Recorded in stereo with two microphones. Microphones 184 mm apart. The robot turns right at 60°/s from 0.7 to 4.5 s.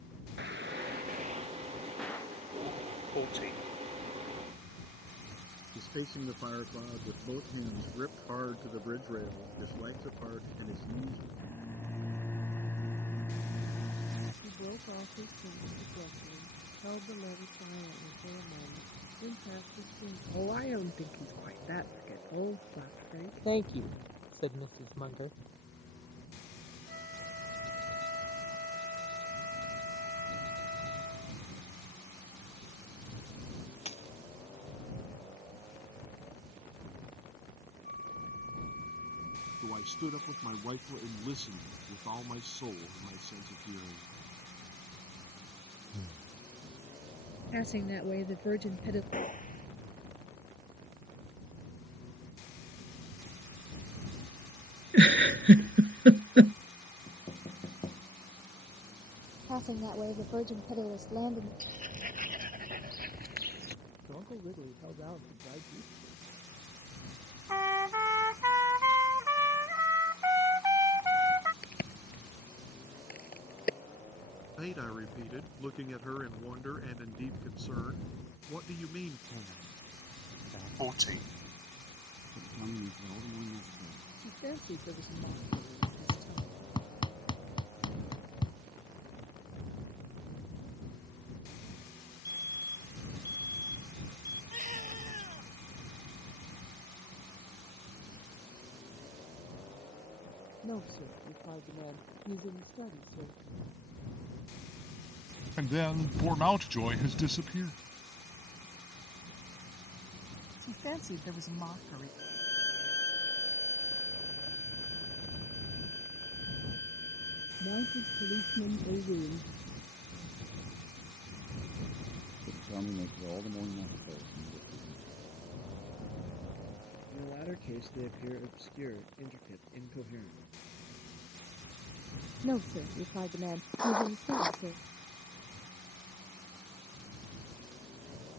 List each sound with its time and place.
0.4 s a gunshot: 75° right; by 2.4 s 30° left
3.1 s a man speaking: 80° left; by 3.6 s 55° left (ahead or behind)
5.8 s a man speaking: 20° right (ahead or behind)
11.4 s a microwave: 10° left (ahead or behind)
14.4 s a woman speaking: 85° left
20.3 s a woman speaking: 70° left (ahead or behind)
23.4 s a woman speaking: 30° left (ahead or behind)
26.9 s a flute: 65° right (ahead or behind)
33.9 s a dropped coin: 35° left (ahead or behind)
37.8 s a flute: 60° left (ahead or behind)
39.6 s a man speaking: 35° right (ahead or behind)
45.9 s breathing: 20° right (ahead or behind)
47.5 s a woman speaking: 65° left (ahead or behind)
49.1 s a gunshot: 45° left (ahead or behind)
54.9 s a giggle: 80° right
57.1 s knocking: 30° left (ahead or behind)
59.5 s a woman speaking: 20° right (ahead or behind)
61.6 s footsteps: 45° right (ahead or behind); by 63.8 s 60° right (ahead or behind)
64.0 s a man speaking: 25° right (ahead or behind)
67.5 s a trumpet: 15° right (ahead or behind)
71.6 s a crack: 55° left (ahead or behind)
74.6 s a man speaking: centre (ahead or behind)
79.3 s a man speaking: 20° left (ahead or behind)
80.8 s a man speaking: 20° right (ahead or behind)
82.3 s a man speaking: 40° right (ahead or behind)
84.2 s a woman speaking: 55° left (ahead or behind)
85.5 s hammering: 25° left (ahead or behind)
92.2 s a fire alarm: 70° left (ahead or behind)
94.5 s a baby crying: 45° right (ahead or behind)
100.6 s a woman speaking: 30° left (ahead or behind)
105.6 s a man speaking: centre (ahead or behind)
110.6 s a woman speaking: 15° left (ahead or behind)
112.2 s a violin: 70° right (ahead or behind)
117.6 s a woman speaking: 70° left (ahead or behind)
122.5 s a man speaking: 10° right (ahead or behind)
127.1 s a man speaking: 65° left (ahead or behind)
132.4 s a woman speaking: 15° right (ahead or behind)
133.7 s writing: 5° left (ahead or behind)